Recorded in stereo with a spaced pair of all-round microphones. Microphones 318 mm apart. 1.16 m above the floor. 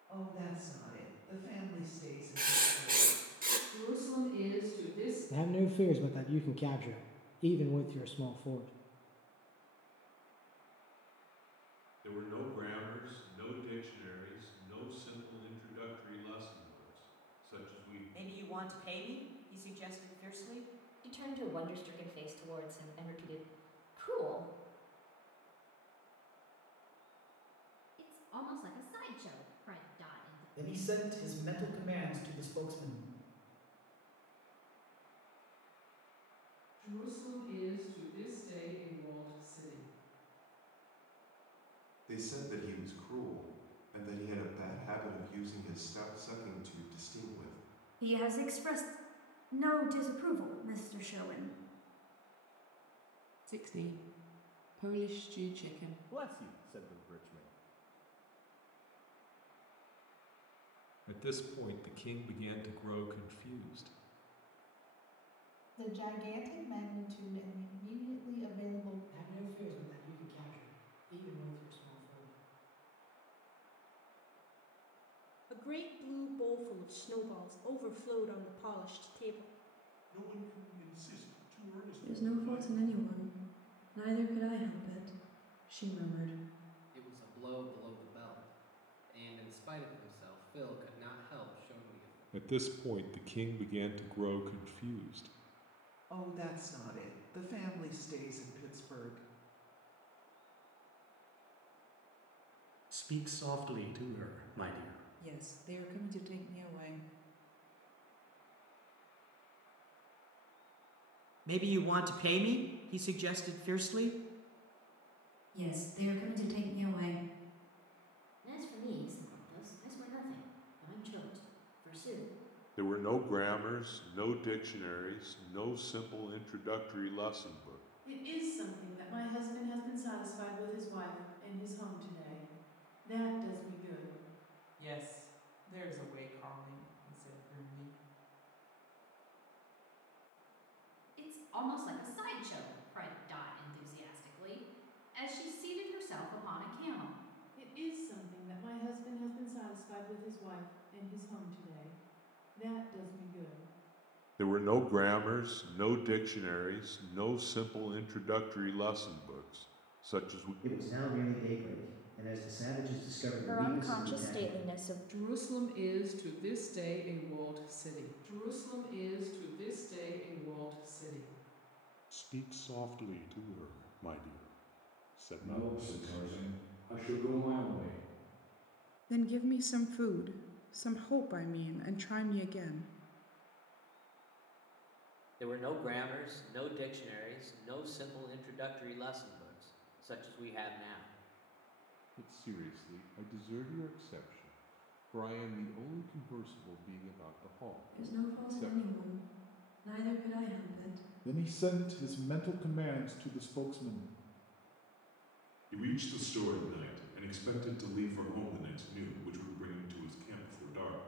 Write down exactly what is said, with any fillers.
Oh, that's not it. The family stays in this. Jerusalem is to this. Have no fears but that you can capture it, even with your small fort. There were no grammars, no dictionaries, no simple introductory lesson notes, such as we... Maybe you want to pay me? He suggested fiercely. She turned her wonder-stricken face towards him and repeated, "Cool." It's almost like a sideshow, cried Dot. Then he sent his mental commands to the spokesman. Jerusalem is to this day a walled city. They said that he was cruel, and that he had a bad habit of using his stout sucking tube to steam with. He has expressed no disapproval, Mister Sherwin. Sixteen. Polish stewed chicken. Bless you, said the rich man. At this point, the king began to grow confused. The gigantic magnitude and immediately available... Have no fears but that you can capture it, even with your small fort. A great blue bowlful of snowballs overflowed on the polished table. No one can insist too earnestly. There's no fault in anyone. Neither could I help it, she murmured. It was a blow below the belt, and in spite of himself, Phil could not help showing it. At this point, the king began to grow confused. Oh, that's not it. The family stays in Pittsburgh. Speak softly to her, my dear. Yes, they are coming to take me away. Maybe you want to pay me? He suggested fiercely. Yes, they are coming to take me away. As for me, said Malthus, I swear nothing, but I'm choked, forsooth. There were no grammars, no dictionaries, no simple introductory lesson book. It is something that my husband has been satisfied with his wife and his home today. That does me good. Yes, there's a way, Carling, he said grimly. It's almost like a sideshow, cried Dot enthusiastically, as she seated herself upon a camel. It is something that my husband has been satisfied with his wife and his home today. That does me good. There were no grammars, no dictionaries, no simple introductory lesson books, such as we... It was now nearly daybreak, and as the savages discovered her unconscious stateliness of Jerusalem is to this day a walled city. Jerusalem is to this day a walled city. Speak softly to her, my dear, said No, said Tarzan. I shall go my way. Then give me some food, some hope, I mean, and try me again. There were no grammars, no dictionaries, no simple introductory lesson books, such as we have now. But seriously, I deserve your exception, for I am the only conversable being about the hall. There's no fault in anyone. Neither could I help it. Then he sent his mental commands to the spokesman. He reached the store at night and expected to leave for home the next noon, which would bring him to his camp before dark.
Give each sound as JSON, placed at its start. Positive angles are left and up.
{"t": 0.1, "sound": "a woman speaking", "side_deg": -25, "distance_m": 5.5}
{"t": 2.4, "sound": "writing", "side_deg": -25, "distance_m": 0.8}
{"t": 3.7, "sound": "a woman speaking", "side_deg": -65, "distance_m": 2.5}
{"t": 5.3, "sound": "a man speaking", "side_deg": 20, "distance_m": 0.5}
{"t": 12.0, "sound": "a man speaking", "side_deg": -60, "distance_m": 3.0}
{"t": 18.1, "sound": "a man speaking", "side_deg": -10, "distance_m": 2.0}
{"t": 21.0, "sound": "a woman speaking", "side_deg": -15, "distance_m": 2.5}
{"t": 28.0, "sound": "a woman speaking", "side_deg": -40, "distance_m": 1.0}
{"t": 30.6, "sound": "a man speaking", "side_deg": -40, "distance_m": 4.0}
{"t": 36.8, "sound": "a woman speaking", "side_deg": -50, "distance_m": 5.0}
{"t": 42.1, "sound": "a man speaking", "side_deg": -80, "distance_m": 3.0}
{"t": 48.0, "sound": "a woman speaking", "side_deg": -65, "distance_m": 1.6}
{"t": 53.5, "sound": "a woman speaking", "side_deg": -65, "distance_m": 0.8}
{"t": 56.1, "sound": "a man speaking", "side_deg": 5, "distance_m": 0.7}
{"t": 61.1, "sound": "a man speaking", "side_deg": 55, "distance_m": 1.0}
{"t": 65.8, "sound": "a woman speaking", "side_deg": 20, "distance_m": 2.5}
{"t": 69.1, "sound": "a man speaking", "side_deg": -50, "distance_m": 4.0}
{"t": 75.5, "sound": "a woman speaking", "side_deg": 35, "distance_m": 0.8}
{"t": 80.1, "sound": "a man speaking", "side_deg": -50, "distance_m": 3.5}
{"t": 82.0, "sound": "a woman speaking", "side_deg": -45, "distance_m": 2.0}
{"t": 86.9, "sound": "a man speaking", "side_deg": -30, "distance_m": 2.0}
{"t": 92.3, "sound": "a man speaking", "side_deg": -20, "distance_m": 0.6}
{"t": 96.1, "sound": "a woman speaking", "side_deg": -5, "distance_m": 1.6}
{"t": 102.9, "sound": "a man speaking", "side_deg": -40, "distance_m": 1.3}
{"t": 105.2, "sound": "a woman speaking", "side_deg": -25, "distance_m": 1.5}
{"t": 111.5, "sound": "a man speaking", "side_deg": -45, "distance_m": 1.0}
{"t": 115.5, "sound": "a woman speaking", "side_deg": -60, "distance_m": 4.0}
{"t": 118.4, "sound": "a woman speaking", "side_deg": -45, "distance_m": 3.0}
{"t": 122.8, "sound": "a man speaking", "side_deg": 10, "distance_m": 0.7}
{"t": 128.1, "sound": "a woman speaking", "side_deg": -40, "distance_m": 4.5}
{"t": 134.8, "sound": "a woman speaking", "side_deg": -10, "distance_m": 3.0}
{"t": 141.2, "sound": "a woman speaking", "side_deg": -85, "distance_m": 3.0}
{"t": 147.6, "sound": "a woman speaking", "side_deg": -5, "distance_m": 3.5}
{"t": 154.4, "sound": "a man speaking", "side_deg": -10, "distance_m": 0.5}
{"t": 160.6, "sound": "a man speaking", "side_deg": -35, "distance_m": 1.5}
{"t": 163.5, "sound": "a woman speaking", "side_deg": 15, "distance_m": 1.0}
{"t": 165.1, "sound": "a woman speaking", "side_deg": -30, "distance_m": 1.1}
{"t": 168.2, "sound": "a woman speaking", "side_deg": -15, "distance_m": 5.5}
{"t": 172.1, "sound": "a man speaking", "side_deg": 20, "distance_m": 0.6}
{"t": 175.4, "sound": "a man speaking", "side_deg": -30, "distance_m": 3.0}
{"t": 179.1, "sound": "a woman speaking", "side_deg": 35, "distance_m": 0.6}
{"t": 185.4, "sound": "a man speaking", "side_deg": -10, "distance_m": 1.4}
{"t": 192.2, "sound": "a man speaking", "side_deg": -20, "distance_m": 0.6}
{"t": 197.9, "sound": "a woman speaking", "side_deg": -70, "distance_m": 3.5}
{"t": 201.2, "sound": "a man speaking", "side_deg": 20, "distance_m": 0.8}
{"t": 205.7, "sound": "a man speaking", "side_deg": -40, "distance_m": 3.5}